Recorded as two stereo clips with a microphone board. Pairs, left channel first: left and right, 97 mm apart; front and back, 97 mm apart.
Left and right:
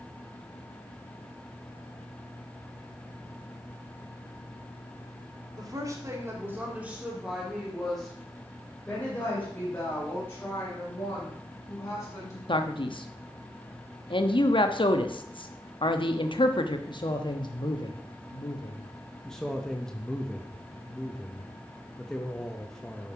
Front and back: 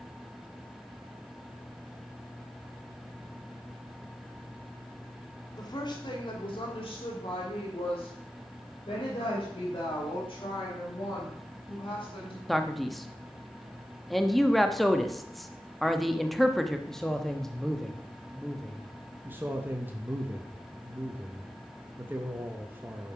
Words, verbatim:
The first thing that was understood by me was, Benedict be thou, O Trine and One, who hast unto Socrates. And you rhapsodists are the interpreter who saw things moving, moving, who saw things moving, moving, but they were all far away.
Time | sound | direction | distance
5.6 | a woman speaking | 45° right | 1.8 m
12.5 | a man speaking | 90° left | 1.0 m
16.9 | a man speaking | 85° left | 1.3 m
19.2 | a man speaking | 160° left | 1.0 m